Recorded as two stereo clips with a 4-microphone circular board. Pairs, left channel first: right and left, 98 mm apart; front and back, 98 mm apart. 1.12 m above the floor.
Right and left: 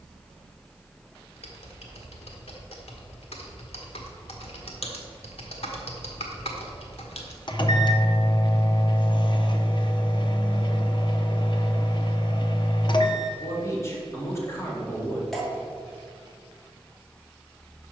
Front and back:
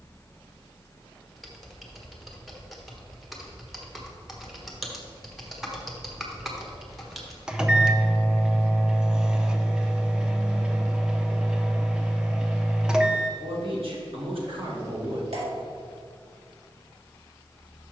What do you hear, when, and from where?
1.4 s typing on a keyboard: 90° right, 1.1 m
7.5 s a microwave: 100° right, 0.6 m
13.4 s a man speaking: 150° right, 2 m
15.3 s dripping: straight behind, 1.8 m